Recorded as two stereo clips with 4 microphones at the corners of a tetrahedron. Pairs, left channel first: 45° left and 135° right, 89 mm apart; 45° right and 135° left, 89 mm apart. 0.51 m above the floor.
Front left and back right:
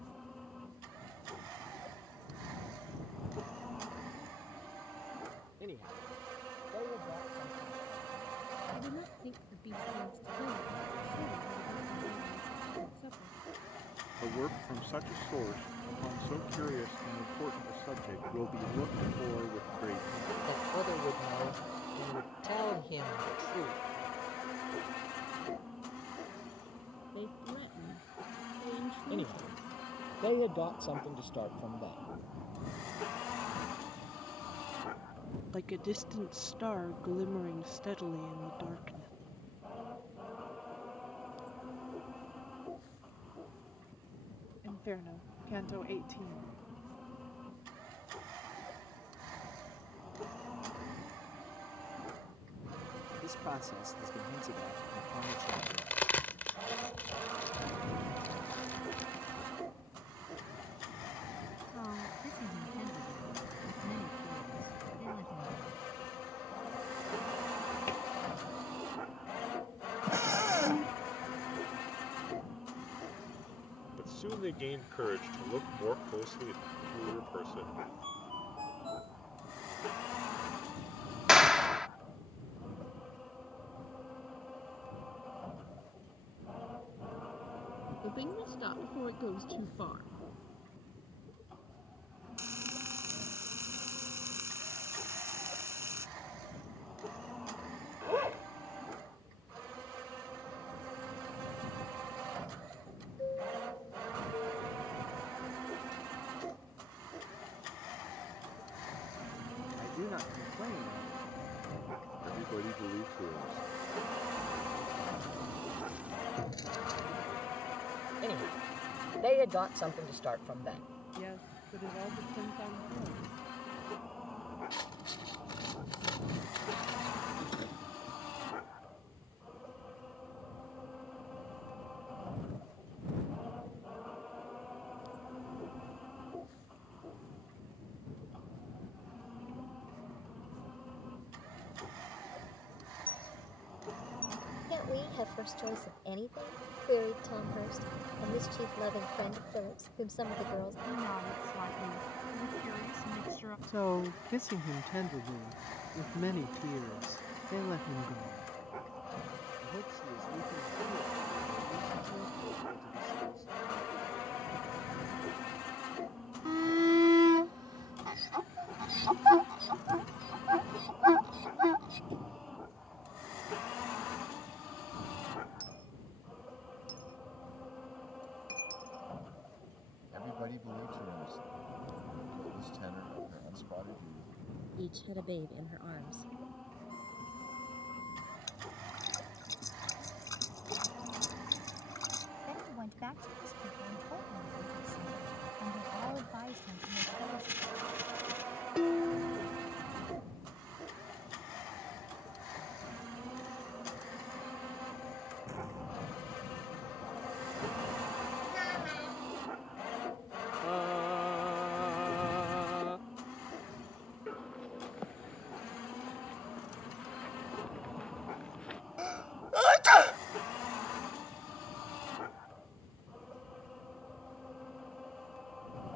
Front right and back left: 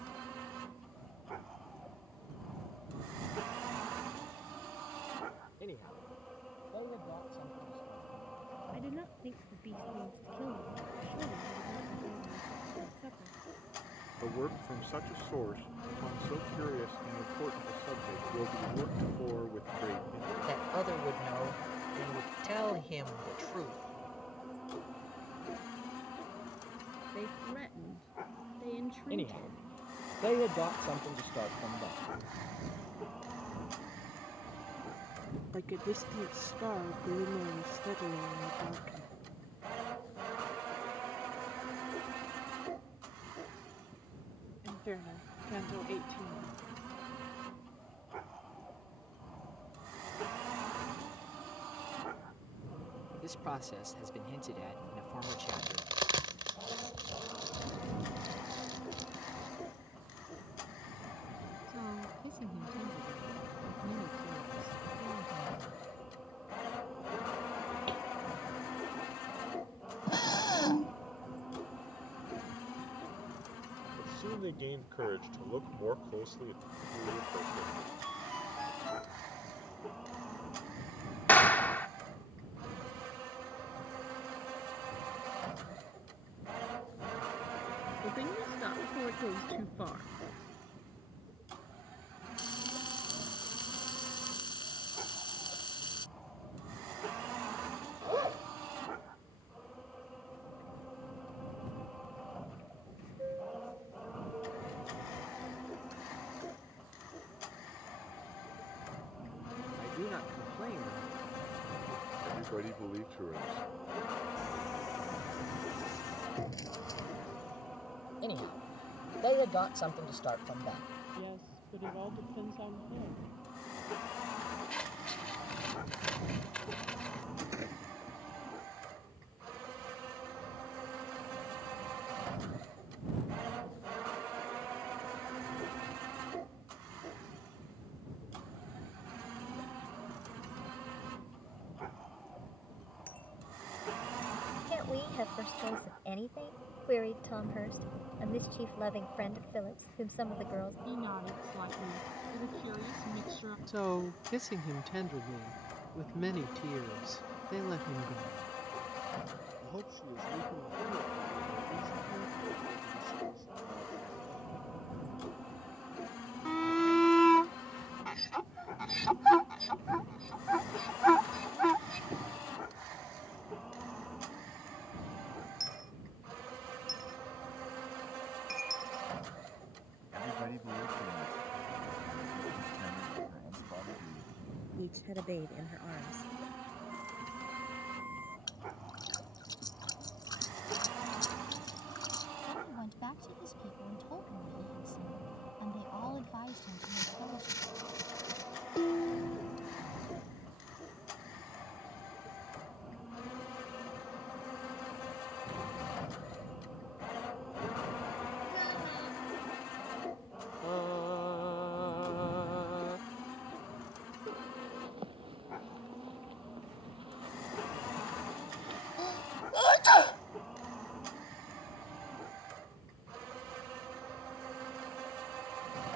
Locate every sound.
5.6 s a man speaking: 95° right; by 8.5 s 55° right
8.7 s a woman speaking: 60° left
14.2 s a man speaking: 5° right
20.5 s a woman speaking: 50° left
27.1 s a woman speaking: 40° left
29.1 s a man speaking: 25° left
35.5 s a woman speaking: 150° left
44.6 s a woman speaking: 10° left
53.2 s a man speaking: 135° right
55.2 s a crack: 115° left
61.7 s a woman speaking: 115° left
67.9 s a cupboard door: 105° left
70.1 s a scream: 80° right
74.0 s a man speaking: 130° left
78.0 s a ringtone: 125° right
81.3 s a clap: 60° right
88.0 s a woman speaking: 30° left
92.4 s frying: 75° right
98.0 s a zipper: 170° left
103.2 s a chime: 80° left
109.8 s a man speaking: 140° right
112.2 s a man speaking: 65° left
114.4 s crumpling: 65° right
116.4 s a drawer: 5° left
118.2 s a man speaking: 60° right
121.2 s a woman speaking: 115° left
124.7 s scissors: 30° left
127.3 s a rattle: 80° left
143.1 s a dropped coin: 25° left
144.7 s a woman speaking: 25° left
150.8 s a woman speaking: 110° left
153.7 s a woman speaking: 40° left
159.6 s a man speaking: 95° left
166.4 s a shout: 125° right
172.1 s a squeak: 160° right
175.6 s a dropped coin: 50° left
180.1 s a man speaking: 170° right
184.8 s a woman speaking: 160° right
186.9 s a violin: 65° left
188.5 s a splash: 5° right
192.5 s a woman speaking: 75° right
196.5 s a bird: 75° right
198.8 s dishes clattering: 55° right
205.5 s an explosion: 170° left
208.5 s a child speaking: 45° right
210.6 s singing: 45° right
214.3 s a bird: 125° left
219.0 s a sneeze: 55° right